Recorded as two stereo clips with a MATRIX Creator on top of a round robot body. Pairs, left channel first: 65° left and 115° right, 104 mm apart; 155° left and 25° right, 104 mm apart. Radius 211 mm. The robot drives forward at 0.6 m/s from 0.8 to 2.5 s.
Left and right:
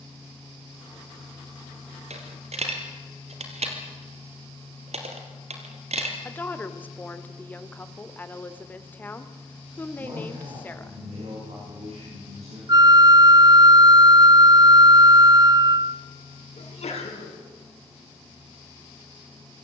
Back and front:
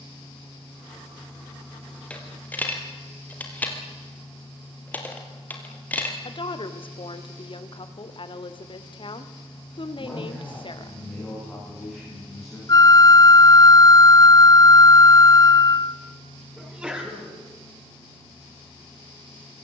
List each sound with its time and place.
2.1 s a dropped coin: 125° right, 3 m; by 6.2 s 130° right, 3 m
6.2 s a woman speaking: 140° left, 2 m
10.0 s a man speaking: 115° right, 8 m
12.7 s a flute: 155° right, 0.8 m
16.6 s a sneeze: 55° left, 6 m